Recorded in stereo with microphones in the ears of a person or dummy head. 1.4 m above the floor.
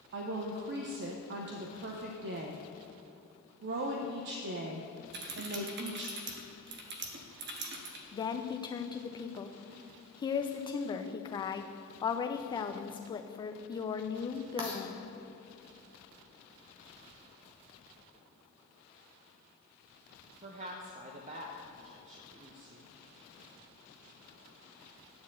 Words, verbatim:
I will increase it unto the perfect day. Grow it each day, and make each. Then he turned to the people. Here is the timber, he cried, already felled and split for your new building. Perhaps by the back,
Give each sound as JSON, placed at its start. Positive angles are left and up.
{"t": 0.1, "sound": "a woman speaking", "side_deg": -55, "distance_m": 0.6}
{"t": 5.1, "sound": "typing on a keyboard", "side_deg": -50, "distance_m": 0.6}
{"t": 8.1, "sound": "a woman speaking", "side_deg": 20, "distance_m": 0.5}
{"t": 14.6, "sound": "writing", "side_deg": -25, "distance_m": 1.0}
{"t": 20.4, "sound": "a woman speaking", "side_deg": -40, "distance_m": 0.7}